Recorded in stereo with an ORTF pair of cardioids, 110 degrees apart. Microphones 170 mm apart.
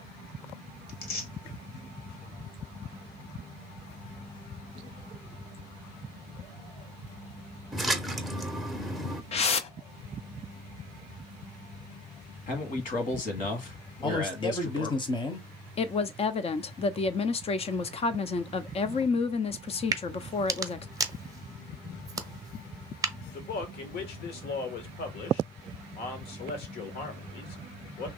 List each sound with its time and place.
0.9 s tearing paper: 55° left, 1.6 m
7.7 s a splash: straight ahead, 0.9 m
9.3 s a whoosh: 35° left, 0.6 m
12.5 s a man speaking: 50° left, 1.7 m
14.0 s a man speaking: 25° left, 1.1 m
15.8 s a woman speaking: 35° left, 0.7 m
19.9 s a crack: 20° right, 0.8 m
23.3 s a man speaking: 65° left, 1.6 m